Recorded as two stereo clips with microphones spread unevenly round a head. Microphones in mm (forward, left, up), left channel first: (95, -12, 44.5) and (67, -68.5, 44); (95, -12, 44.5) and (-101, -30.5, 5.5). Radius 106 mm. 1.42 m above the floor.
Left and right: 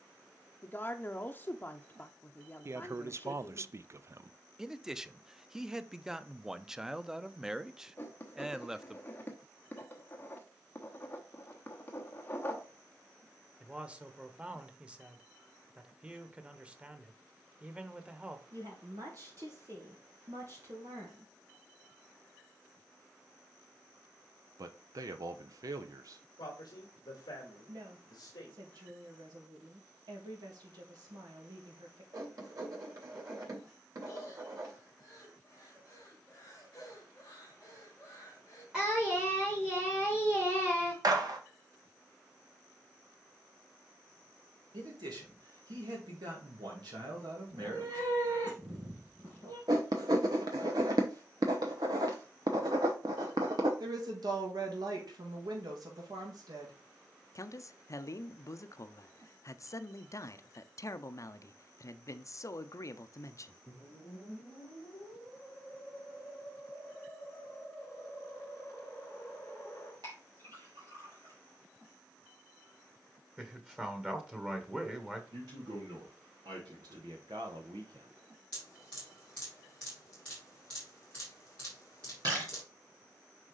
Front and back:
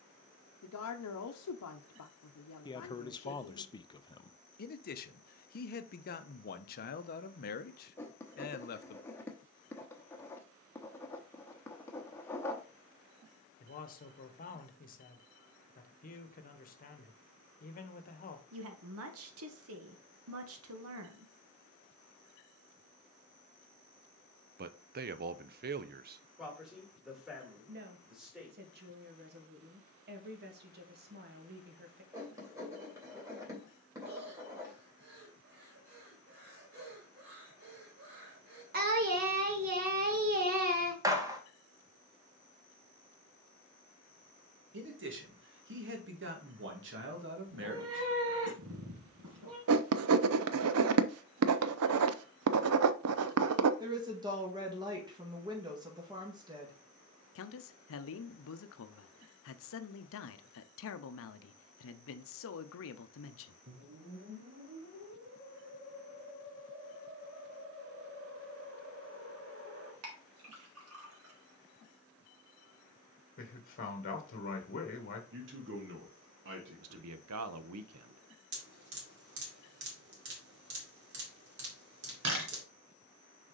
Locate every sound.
0.6 s a woman speaking: straight ahead, 0.7 m
2.6 s a man speaking: 65° right, 0.5 m
4.6 s a man speaking: 35° right, 0.6 m
8.0 s writing: 50° left, 0.9 m
13.6 s a man speaking: 45° right, 1.2 m
18.5 s a woman speaking: 175° right, 1.3 m
24.6 s a man speaking: 145° right, 0.6 m
26.4 s a man speaking: 95° left, 2 m
27.7 s a woman speaking: 140° right, 1.5 m
32.1 s writing: 100° right, 3 m
34.0 s breathing: 145° left, 3 m
38.7 s singing: 170° left, 1.2 m
41.0 s a gunshot: 100° right, 1.2 m
44.7 s a man speaking: 150° right, 1.8 m
47.5 s a cat meowing: 170° right, 2.5 m
49.7 s writing: 165° right, 0.5 m
53.8 s a woman speaking: 105° right, 1.8 m
57.4 s a man speaking: 30° left, 0.6 m
63.7 s a whoosh: 145° left, 1.9 m
70.0 s a clink: 170° right, 2.5 m
73.4 s a man speaking: 45° right, 1.2 m
75.3 s a man speaking: 150° right, 2 m
76.7 s a man speaking: 170° right, 0.8 m
78.5 s dripping: 145° left, 2 m
82.2 s a camera shutter: 150° right, 2 m